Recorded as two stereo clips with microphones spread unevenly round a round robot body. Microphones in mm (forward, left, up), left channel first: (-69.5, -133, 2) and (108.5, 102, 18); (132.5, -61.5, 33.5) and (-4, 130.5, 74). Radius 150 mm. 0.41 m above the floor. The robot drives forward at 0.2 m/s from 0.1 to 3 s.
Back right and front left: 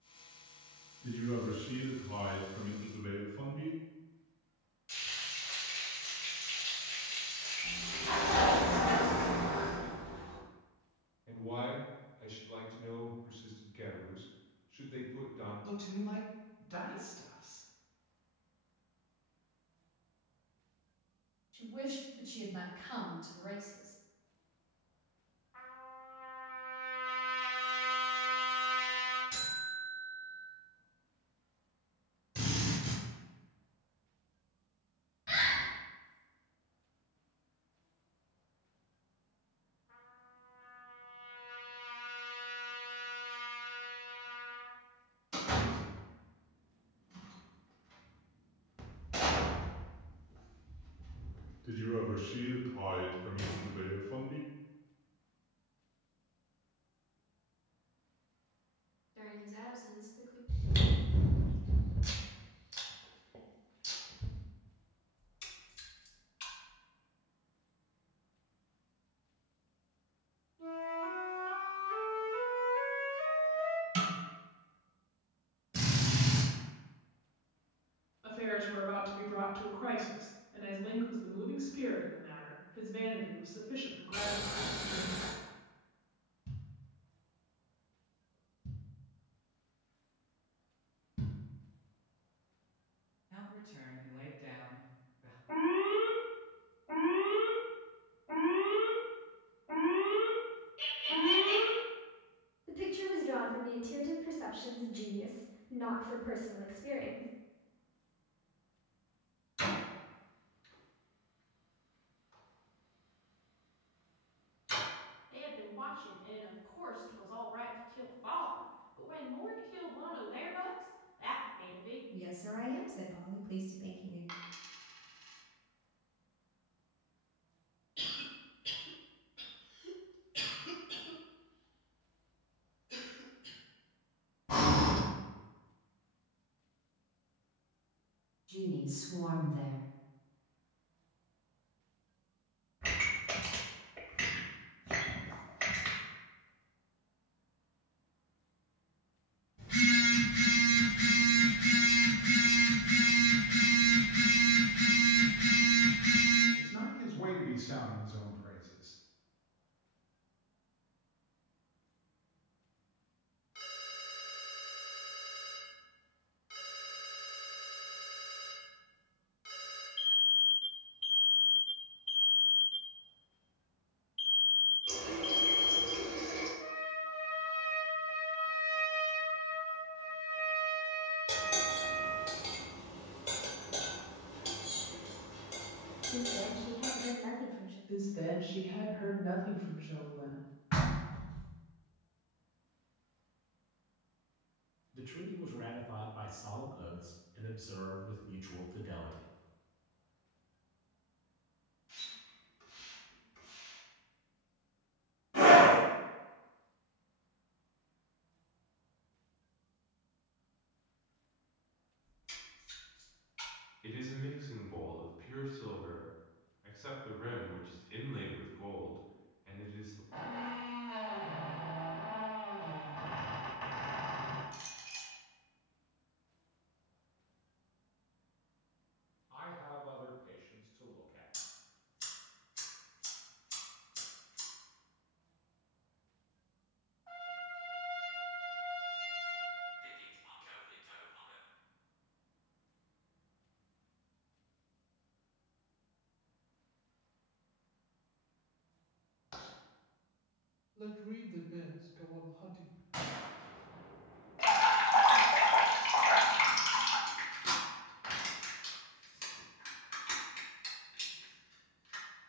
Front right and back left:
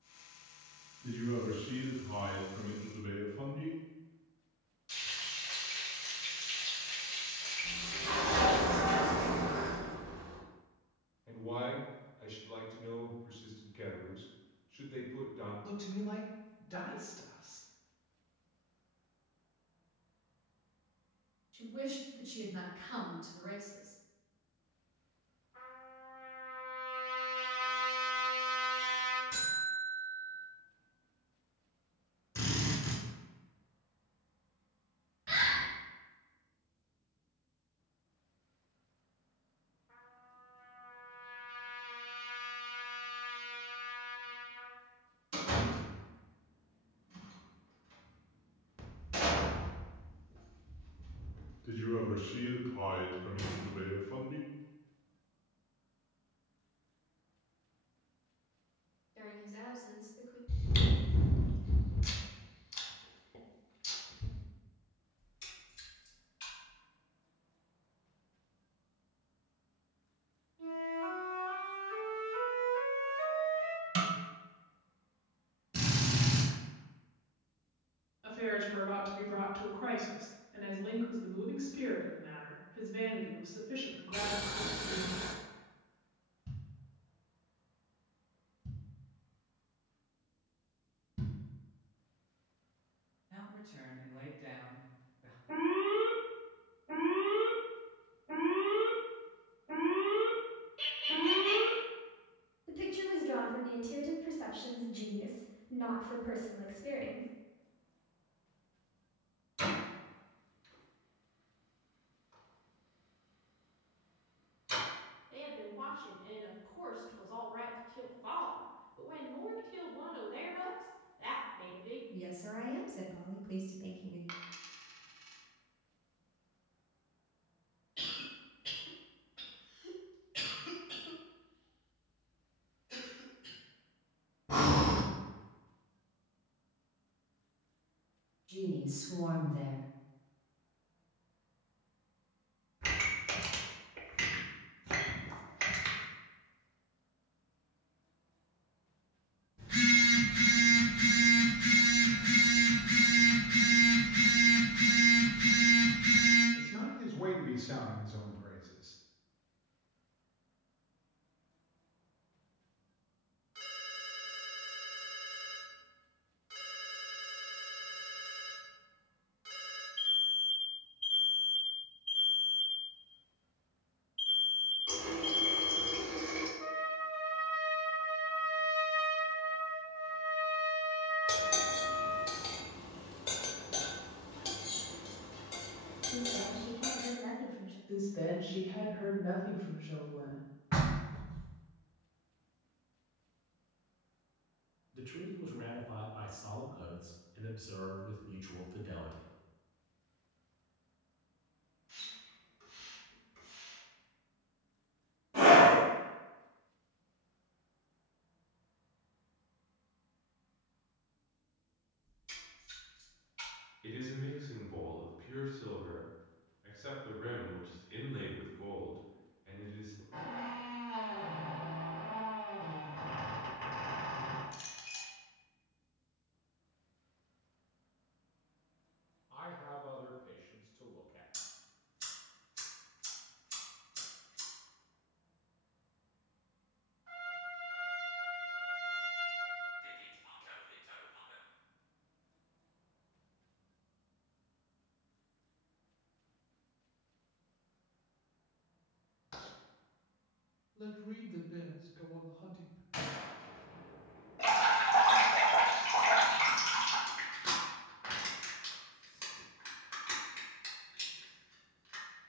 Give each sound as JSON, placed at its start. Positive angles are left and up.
{"t": 1.0, "sound": "a man speaking", "azimuth_deg": -175, "distance_m": 1.8}
{"t": 4.9, "sound": "frying", "azimuth_deg": -100, "distance_m": 1.0}
{"t": 7.6, "sound": "a sliding door", "azimuth_deg": 175, "distance_m": 0.6}
{"t": 11.3, "sound": "a man speaking", "azimuth_deg": -130, "distance_m": 1.1}
{"t": 15.6, "sound": "a woman speaking", "azimuth_deg": -120, "distance_m": 1.5}
{"t": 21.5, "sound": "a woman speaking", "azimuth_deg": 160, "distance_m": 1.4}
{"t": 25.5, "sound": "a trumpet", "azimuth_deg": -115, "distance_m": 1.2}
{"t": 29.3, "sound": "a buzzer", "azimuth_deg": -130, "distance_m": 1.5}
{"t": 32.4, "sound": "a drill", "azimuth_deg": -10, "distance_m": 0.9}
{"t": 35.3, "sound": "a bird", "azimuth_deg": 165, "distance_m": 1.4}
{"t": 39.9, "sound": "a trumpet", "azimuth_deg": -125, "distance_m": 0.7}
{"t": 45.3, "sound": "a door slam", "azimuth_deg": 145, "distance_m": 0.8}
{"t": 51.6, "sound": "a man speaking", "azimuth_deg": -20, "distance_m": 0.9}
{"t": 53.4, "sound": "an explosion", "azimuth_deg": -125, "distance_m": 1.5}
{"t": 59.1, "sound": "a woman speaking", "azimuth_deg": -115, "distance_m": 1.9}
{"t": 60.5, "sound": "chewing", "azimuth_deg": -30, "distance_m": 0.7}
{"t": 65.2, "sound": "a splash", "azimuth_deg": -100, "distance_m": 0.6}
{"t": 70.6, "sound": "a flute", "azimuth_deg": 115, "distance_m": 0.8}
{"t": 74.0, "sound": "a snare drum", "azimuth_deg": 110, "distance_m": 0.5}
{"t": 75.7, "sound": "a drill", "azimuth_deg": 95, "distance_m": 0.9}
{"t": 78.2, "sound": "a woman speaking", "azimuth_deg": 135, "distance_m": 1.3}
{"t": 84.1, "sound": "boiling", "azimuth_deg": 180, "distance_m": 1.7}
{"t": 86.5, "sound": "a thud", "azimuth_deg": 165, "distance_m": 0.6}
{"t": 93.3, "sound": "a man speaking", "azimuth_deg": 170, "distance_m": 1.1}
{"t": 95.5, "sound": "an alarm", "azimuth_deg": 180, "distance_m": 1.7}
{"t": 100.8, "sound": "laughter", "azimuth_deg": -125, "distance_m": 0.8}
{"t": 102.7, "sound": "a woman speaking", "azimuth_deg": -55, "distance_m": 0.9}
{"t": 109.6, "sound": "a door slam", "azimuth_deg": -170, "distance_m": 1.8}
{"t": 115.3, "sound": "a woman speaking", "azimuth_deg": -175, "distance_m": 2.0}
{"t": 122.1, "sound": "a woman speaking", "azimuth_deg": 165, "distance_m": 0.9}
{"t": 124.3, "sound": "a dropped coin", "azimuth_deg": 100, "distance_m": 0.5}
{"t": 128.0, "sound": "a cough", "azimuth_deg": -115, "distance_m": 1.4}
{"t": 134.5, "sound": "breathing", "azimuth_deg": -135, "distance_m": 0.8}
{"t": 138.5, "sound": "a woman speaking", "azimuth_deg": -140, "distance_m": 1.8}
{"t": 142.8, "sound": "a pop", "azimuth_deg": 140, "distance_m": 0.5}
{"t": 149.6, "sound": "a phone buzzing", "azimuth_deg": 170, "distance_m": 1.8}
{"t": 156.6, "sound": "a man speaking", "azimuth_deg": -135, "distance_m": 0.9}
{"t": 163.6, "sound": "a ringtone", "azimuth_deg": 175, "distance_m": 0.8}
{"t": 170.0, "sound": "a fire alarm", "azimuth_deg": 180, "distance_m": 1.9}
{"t": 174.9, "sound": "a running tap", "azimuth_deg": 30, "distance_m": 0.7}
{"t": 176.6, "sound": "a trumpet", "azimuth_deg": -150, "distance_m": 1.1}
{"t": 181.3, "sound": "cutlery clinking", "azimuth_deg": -70, "distance_m": 0.6}
{"t": 186.1, "sound": "a woman speaking", "azimuth_deg": 140, "distance_m": 1.1}
{"t": 187.9, "sound": "a woman speaking", "azimuth_deg": -105, "distance_m": 1.2}
{"t": 190.7, "sound": "knocking", "azimuth_deg": -155, "distance_m": 1.6}
{"t": 194.9, "sound": "a man speaking", "azimuth_deg": 100, "distance_m": 0.9}
{"t": 201.9, "sound": "a splash", "azimuth_deg": -170, "distance_m": 1.6}
{"t": 205.3, "sound": "a scream", "azimuth_deg": -170, "distance_m": 1.6}
{"t": 212.0, "sound": "a splash", "azimuth_deg": -160, "distance_m": 1.2}
{"t": 213.8, "sound": "a man speaking", "azimuth_deg": 150, "distance_m": 1.6}
{"t": 220.1, "sound": "a squeak", "azimuth_deg": -135, "distance_m": 1.6}
{"t": 224.5, "sound": "a clink", "azimuth_deg": -30, "distance_m": 0.6}
{"t": 229.3, "sound": "a man speaking", "azimuth_deg": -95, "distance_m": 1.2}
{"t": 231.3, "sound": "ticking", "azimuth_deg": 180, "distance_m": 1.0}
{"t": 237.1, "sound": "a trumpet", "azimuth_deg": 160, "distance_m": 1.3}
{"t": 239.8, "sound": "whispering", "azimuth_deg": -50, "distance_m": 0.8}
{"t": 249.3, "sound": "writing", "azimuth_deg": -105, "distance_m": 0.8}
{"t": 250.8, "sound": "a woman speaking", "azimuth_deg": -20, "distance_m": 1.0}
{"t": 252.9, "sound": "a gunshot", "azimuth_deg": -45, "distance_m": 0.7}
{"t": 254.4, "sound": "dripping", "azimuth_deg": -130, "distance_m": 0.8}
{"t": 257.1, "sound": "crushing", "azimuth_deg": -145, "distance_m": 1.0}